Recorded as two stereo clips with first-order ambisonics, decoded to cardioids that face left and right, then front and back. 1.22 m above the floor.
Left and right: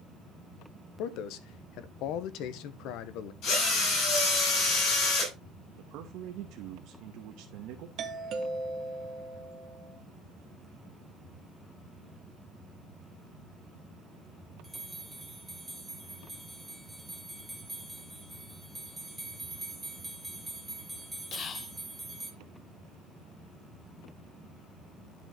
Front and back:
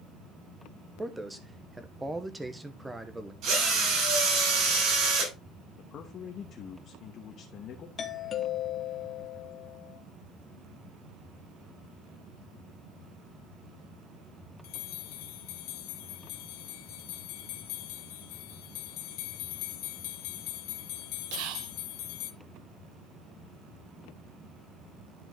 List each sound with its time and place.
1.0 s a man speaking: 100° left, 0.9 m
3.4 s a drill: 135° left, 6.5 m
5.8 s a man speaking: 55° right, 1.0 m
8.0 s a doorbell: 55° right, 0.9 m
14.6 s a bell: 5° right, 0.9 m
21.3 s whispering: 150° left, 0.6 m